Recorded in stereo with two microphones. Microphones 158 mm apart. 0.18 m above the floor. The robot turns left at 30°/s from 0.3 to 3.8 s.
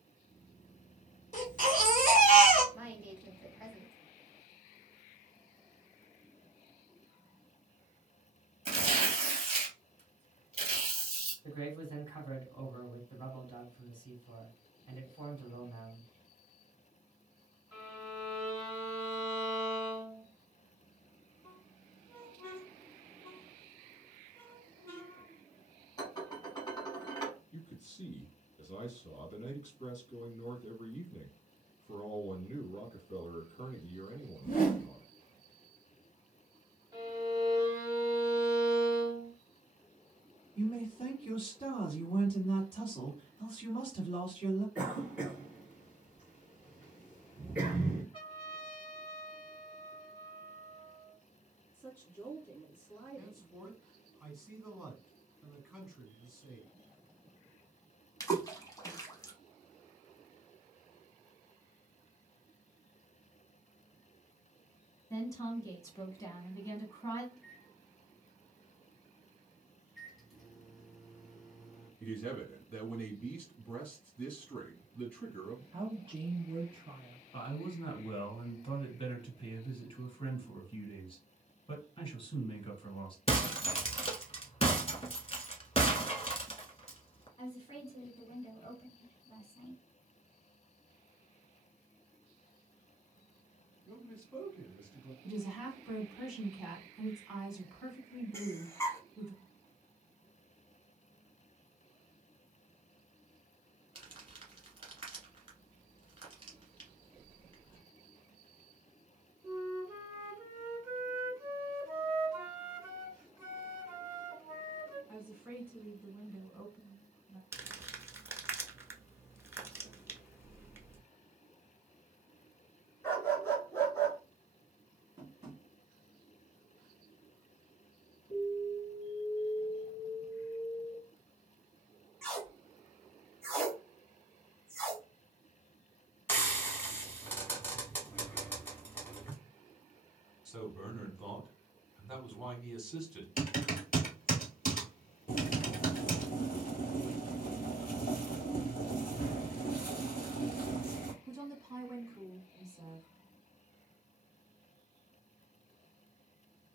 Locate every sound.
1.3 s a baby crying: 95° left, 1.4 m; by 2.6 s 60° left, 1.4 m
2.7 s a woman speaking: 15° right (ahead or behind), 1.1 m; by 3.9 s centre (ahead or behind), 1.1 m
8.7 s tearing paper: 45° right (ahead or behind), 1.1 m
11.4 s a man speaking: 30° left (ahead or behind), 1.9 m
17.7 s a violin: centre (ahead or behind), 1.9 m
21.4 s a squeak: 15° left (ahead or behind), 1.4 m
26.0 s dishes clattering: 25° left (ahead or behind), 1.1 m
27.5 s a man speaking: 45° left (ahead or behind), 1.8 m
34.4 s a whoosh: 60° left (ahead or behind), 1.3 m
36.9 s a violin: 20° right (ahead or behind), 1.5 m
40.5 s a man speaking: 35° left (ahead or behind), 2.0 m
44.8 s a cough: 10° right (ahead or behind), 1.3 m
48.1 s a trumpet: 35° left (ahead or behind), 1.1 m
51.7 s a woman speaking: 15° left (ahead or behind), 1.4 m
53.2 s a man speaking: centre (ahead or behind), 1.9 m
58.2 s a splash: 20° left (ahead or behind), 0.7 m
65.1 s a woman speaking: 20° left (ahead or behind), 1.0 m
67.4 s a microwave: centre (ahead or behind), 0.9 m
72.0 s a man speaking: centre (ahead or behind), 1.5 m
75.7 s a woman speaking: 20° right (ahead or behind), 1.6 m
77.3 s a man speaking: 35° left (ahead or behind), 1.5 m
83.3 s breaking glass: 40° left (ahead or behind), 0.6 m
87.4 s a woman speaking: 35° left (ahead or behind), 1.5 m
93.9 s a man speaking: 10° left (ahead or behind), 1.1 m
95.2 s a woman speaking: 5° right (ahead or behind), 1.3 m
98.3 s breathing: 15° left (ahead or behind), 0.8 m
104.0 s crumpling: 35° right (ahead or behind), 1.3 m
109.4 s a flute: 15° right (ahead or behind), 1.0 m
115.1 s a woman speaking: 10° right (ahead or behind), 1.5 m
117.5 s crumpling: 15° right (ahead or behind), 0.6 m
123.0 s a dog barking: 15° left (ahead or behind), 1.1 m
125.2 s tapping: 25° right (ahead or behind), 1.9 m
128.3 s an alarm: 25° left (ahead or behind), 1.6 m
132.2 s tape being pulled: 5° left (ahead or behind), 1.2 m
136.3 s frying: 10° left (ahead or behind), 1.0 m
140.4 s a man speaking: 5° right (ahead or behind), 1.3 m
143.4 s typing on a keyboard: 65° left (ahead or behind), 1.2 m
145.3 s boiling: 70° left (ahead or behind), 1.0 m
151.2 s a woman speaking: 20° right (ahead or behind), 1.1 m